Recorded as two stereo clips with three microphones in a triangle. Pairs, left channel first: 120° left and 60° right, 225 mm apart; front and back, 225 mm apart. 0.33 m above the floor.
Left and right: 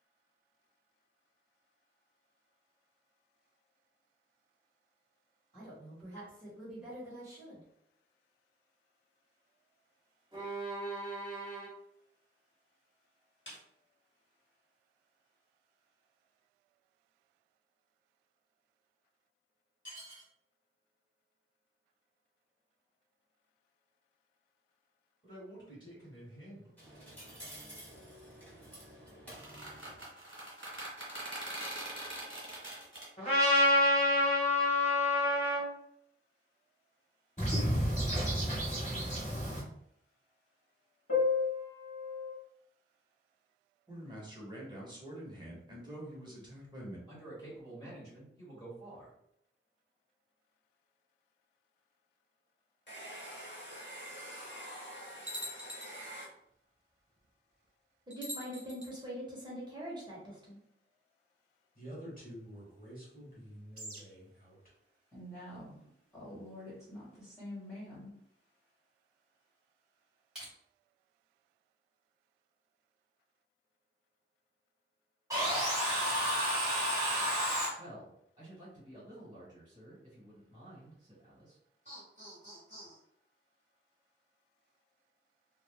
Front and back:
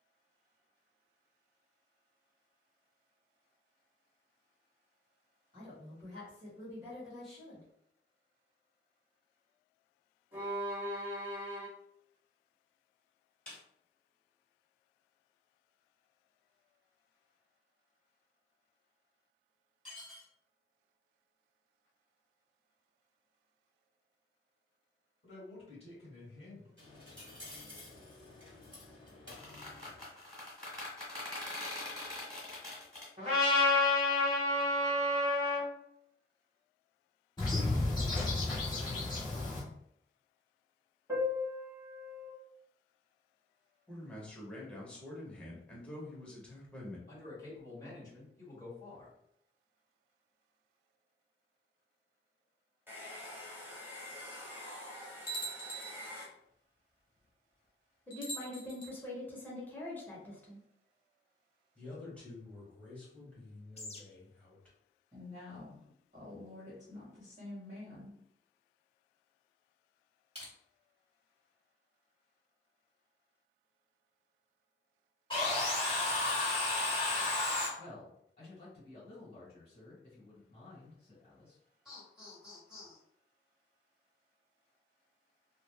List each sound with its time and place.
5.5 s a woman speaking: 170° left, 1.4 m; by 7.7 s 65° right, 1.2 m
10.3 s a violin: 105° right, 1.1 m
13.5 s a snare drum: 85° left, 1.5 m
19.9 s dishes clattering: 95° left, 1.9 m
25.2 s a man speaking: 55° left, 2.0 m
26.8 s a dropped coin: 160° right, 1.1 m
29.3 s a squeak: 85° right, 1.4 m
33.2 s a trumpet: 150° left, 1.4 m
37.4 s a bird: 65° left, 1.4 m
41.1 s a piano: 105° left, 1.2 m
43.9 s a man speaking: 75° right, 0.9 m
47.1 s a man speaking: 60° left, 1.7 m
52.9 s a hair dryer: 100° left, 0.7 m
55.3 s a bell: 45° right, 1.0 m
58.1 s a woman speaking: 65° right, 0.8 m
61.8 s a man speaking: 80° left, 1.6 m
63.8 s a bird: 65° right, 0.5 m
65.1 s a woman speaking: 170° right, 1.3 m
70.3 s crushing: 145° right, 1.7 m
75.3 s sawing: 10° right, 1.4 m
77.8 s a man speaking: 10° right, 1.5 m
81.8 s laughter: 95° right, 1.9 m